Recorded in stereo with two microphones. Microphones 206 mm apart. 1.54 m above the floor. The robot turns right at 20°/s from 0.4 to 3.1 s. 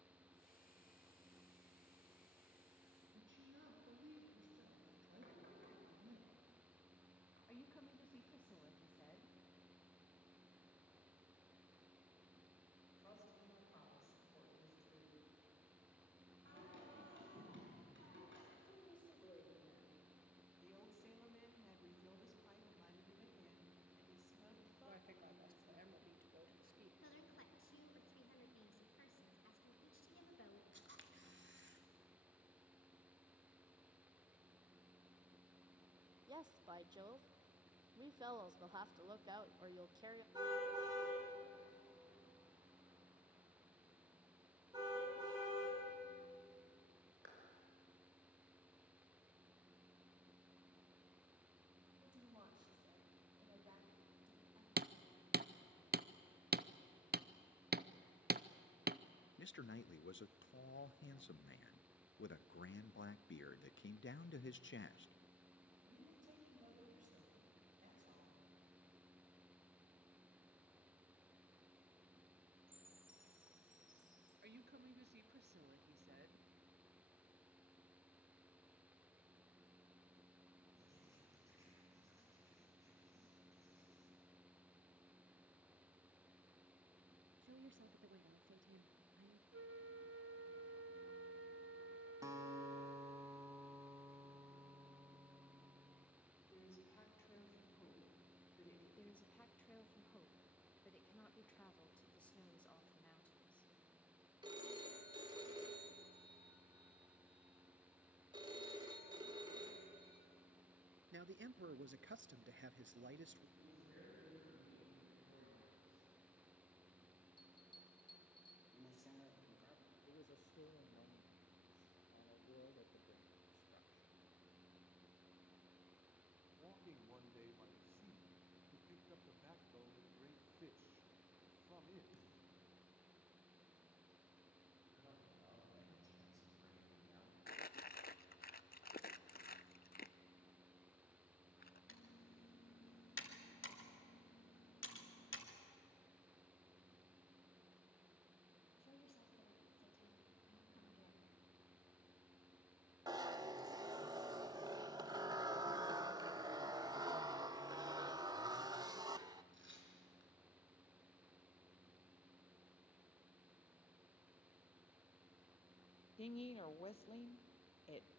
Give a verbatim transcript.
Cucina Philippe is delightful. Mm. Are you coming to see Priscilla, he said. Trust in my promise, for it is true. Who needs to worry again? The old sailorman had refilled his pipe and lighted it again, and he smoked thoughtfully. Well, I think my best plan will be to go to the ski. Feller collect two or three hundred names of persons asking each to give a vote. Yes, by Jove. We fellows will have to look out, or you'll carry... What do you want, she said, in a rapid, deep... Mister Knightley was a tall, handsome man with a grand black beard that came down to his chest. You've been taking note of your sleeping, that's all. Are you coming to see Priscilla, he said. Show yourself at the window, say to him, I'm... There is a pack trail from hope, but it... There is a pack trail from hope, but it cannot be traveled to the snows off the mountains. Now the emperor was accustomed to have his lightest... It was very good for me and for you. In the center of the garden. It was a still and lonely place on a world at the brink of destruction. Walking one day by the sea, he picked up the backbone of a great fish, and from it... Cut off the intents of bringing me up. Show yourself at the window, say to him, I'm coming directly. Singing or whistling, it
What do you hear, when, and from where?
3.1 s a woman speaking: 65° right (ahead or behind), 3.5 m
5.2 s knocking: 65° right (ahead or behind), 6.5 m
7.5 s a woman speaking: 5° left (ahead or behind), 1.6 m
13.0 s a woman speaking: 15° left (ahead or behind), 8 m
16.4 s singing: 65° right (ahead or behind), 6.5 m
18.6 s a woman speaking: 20° left (ahead or behind), 5.5 m
20.6 s a woman speaking: centre (ahead or behind), 4 m
24.9 s a woman speaking: 45° right (ahead or behind), 1.6 m
27.0 s a woman speaking: 80° left, 3 m
30.7 s a camera shutter: 65° right (ahead or behind), 1.9 m
36.3 s a woman speaking: 20° right (ahead or behind), 0.6 m
40.3 s a car horn: 20° right (ahead or behind), 7.5 m
47.2 s a clap: 75° right (ahead or behind), 5.5 m
52.0 s a woman speaking: 20° right (ahead or behind), 4 m
54.8 s hammering: 50° right (ahead or behind), 0.5 m
59.4 s a man speaking: 65° left (ahead or behind), 0.5 m
65.8 s a man speaking: 40° right (ahead or behind), 7 m
72.7 s a chime: 70° right (ahead or behind), 4 m
74.4 s a woman speaking: 55° right (ahead or behind), 0.9 m
80.8 s writing: 15° right (ahead or behind), 9 m
87.4 s a woman speaking: 70° right (ahead or behind), 0.6 m
89.5 s a flute: 80° right, 0.5 m
92.2 s a guitar: 15° right (ahead or behind), 2 m
96.5 s a woman speaking: 10° left (ahead or behind), 5 m
99.0 s a woman speaking: 5° left (ahead or behind), 1.6 m
104.4 s a phone ringing: 20° right (ahead or behind), 2.5 m
111.1 s a man speaking: 65° right (ahead or behind), 0.6 m
113.6 s a man speaking: 85° right, 9.5 m
117.4 s a bell: 25° left (ahead or behind), 3.5 m
118.7 s a man speaking: centre (ahead or behind), 4 m
120.0 s a man speaking: 60° left (ahead or behind), 0.8 m
126.6 s a man speaking: 10° right (ahead or behind), 1.4 m
132.1 s a thud: 75° right (ahead or behind), 6 m
134.9 s a man speaking: 15° right (ahead or behind), 8 m
137.5 s crumpling: 50° left (ahead or behind), 0.6 m
141.9 s typing on a keyboard: 80° left, 2.5 m
148.8 s a woman speaking: 30° left (ahead or behind), 3 m
153.1 s a zipper: 20° right (ahead or behind), 0.5 m
159.5 s tearing paper: 70° right (ahead or behind), 4 m
166.2 s a woman speaking: 30° left (ahead or behind), 0.7 m